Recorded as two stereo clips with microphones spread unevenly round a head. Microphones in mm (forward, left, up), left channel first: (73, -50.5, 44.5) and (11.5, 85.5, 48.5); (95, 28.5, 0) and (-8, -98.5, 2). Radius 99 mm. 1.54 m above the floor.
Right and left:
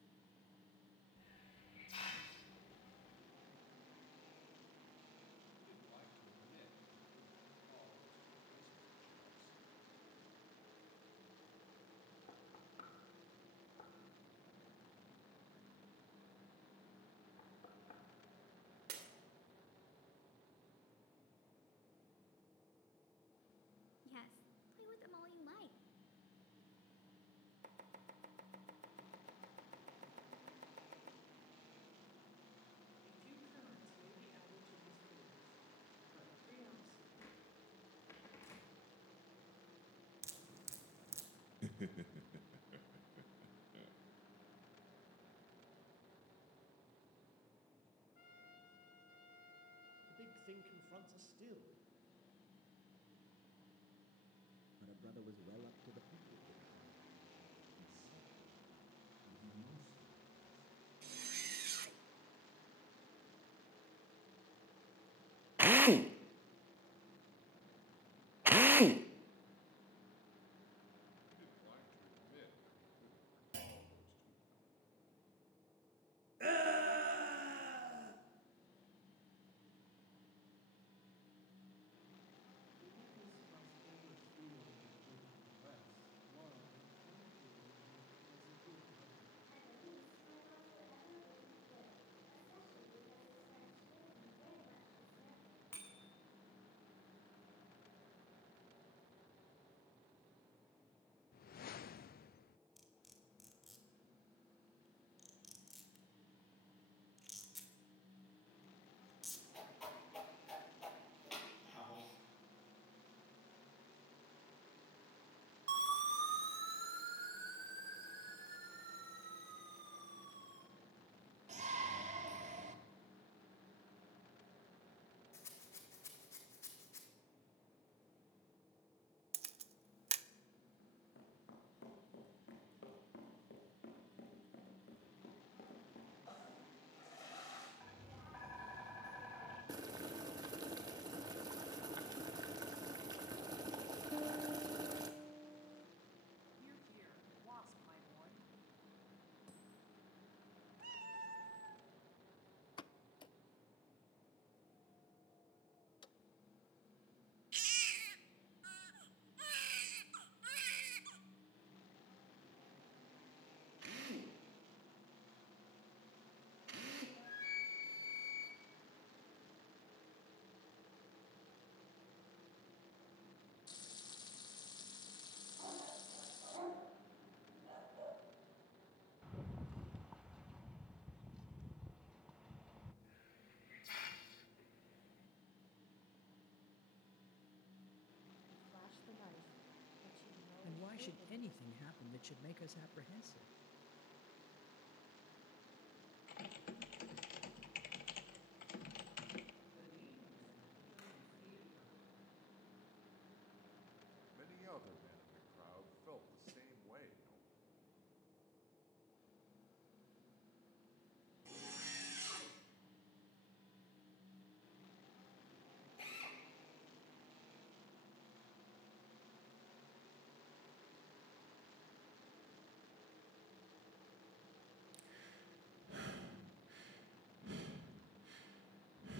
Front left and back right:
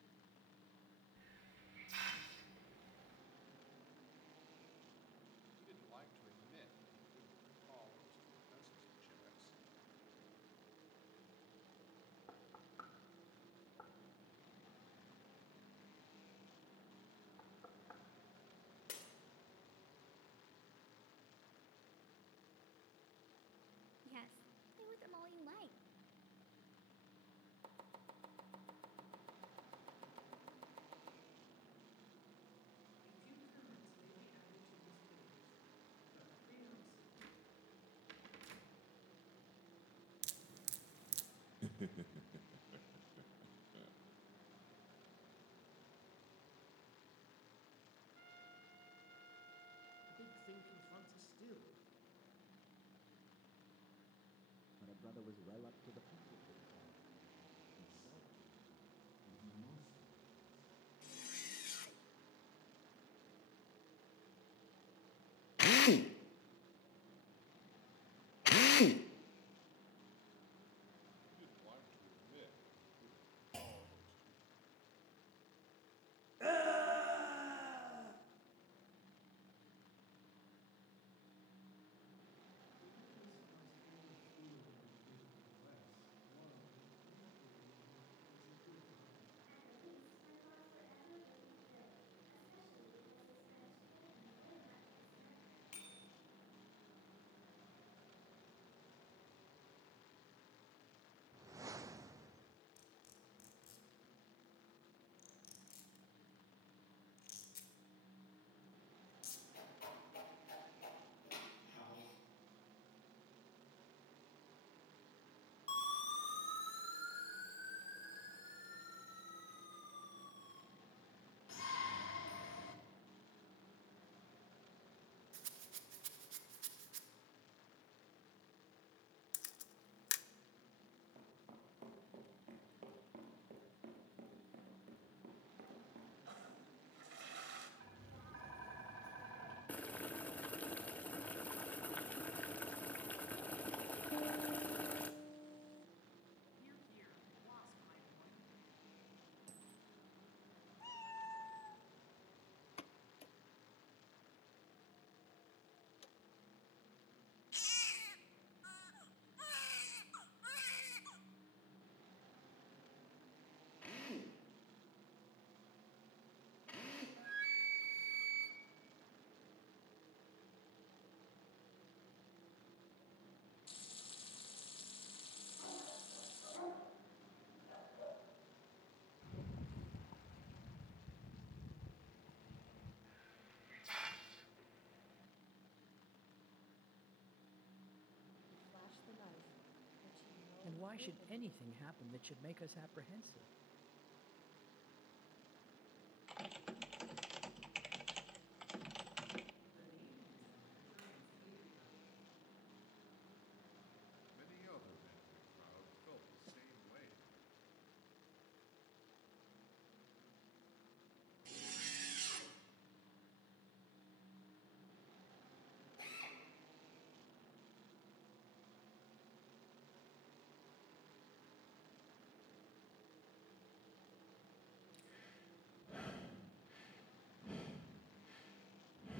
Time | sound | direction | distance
1.2 | a hiss | 125° right | 3.5 m
5.6 | a man speaking | 35° right | 3.5 m
12.3 | knocking | 20° right | 3.5 m
18.9 | breaking glass | 100° left | 2.5 m
24.1 | a woman speaking | 95° right | 1.2 m
27.6 | chopping | 165° left | 1.0 m
33.0 | a woman speaking | 30° left | 5 m
37.2 | a cupboard door | 145° right | 2 m
40.2 | dripping | 170° right | 0.9 m
41.6 | laughter | 165° left | 1.2 m
48.1 | a trumpet | 110° right | 2.5 m
50.1 | a man speaking | 80° left | 2 m
54.8 | a man speaking | 140° left | 0.8 m
56.1 | a man speaking | 120° left | 2.5 m
61.0 | a zipper | 100° left | 0.7 m
65.6 | a drill | 35° left | 0.6 m
71.3 | a man speaking | 80° right | 2.5 m
73.5 | a clunk | 140° left | 2 m
76.4 | a shout | 155° left | 1.9 m
82.8 | a man speaking | 40° left | 3.5 m
89.5 | a woman speaking | 130° right | 7 m
95.7 | a bicycle bell | 10° left | 8.5 m
101.3 | a whoosh | 60° right | 0.6 m
102.8 | cutlery clinking | 25° left | 3.5 m
109.5 | a whoosh | 20° left | 8 m
115.7 | a siren | 115° left | 3.5 m
121.5 | a shout | 75° left | 3.5 m
125.3 | a rattle | 140° right | 2.0 m
129.3 | a camera shutter | 70° left | 0.6 m
130.8 | running footsteps | 80° right | 6.5 m
136.2 | a toilet flushing | 140° right | 3 m
137.8 | tapping | 160° right | 9.5 m
139.7 | boiling | 120° left | 1.0 m
144.1 | a piano | 40° left | 1.0 m
146.6 | a woman speaking | 45° left | 3.5 m
149.5 | a dropped coin | 165° right | 1.2 m
150.8 | a cat meowing | 120° left | 1.0 m
152.8 | a pop | 5° right | 0.6 m
157.5 | a baby crying | 125° left | 0.5 m
163.8 | a drill | 135° left | 3 m
167.2 | a flute | 140° right | 1.4 m
173.7 | frying | 5° right | 1.5 m
175.6 | a dog barking | 65° left | 6 m
179.2 | a rattle | 30° left | 0.9 m
183.0 | a hiss | 45° right | 1.4 m
188.5 | a woman speaking | 10° right | 3 m
190.6 | a man speaking | 50° right | 0.7 m
196.3 | typing on a keyboard | 40° right | 1.0 m
199.6 | a woman speaking | 160° right | 9 m
201.0 | hammering | 100° right | 7.5 m
204.3 | a man speaking | 45° left | 3 m
206.5 | a snare drum | 160° left | 0.6 m
211.4 | a zipper | 170° right | 1.9 m
216.0 | a drill | 10° right | 9.5 m
224.9 | breathing | 135° left | 1.7 m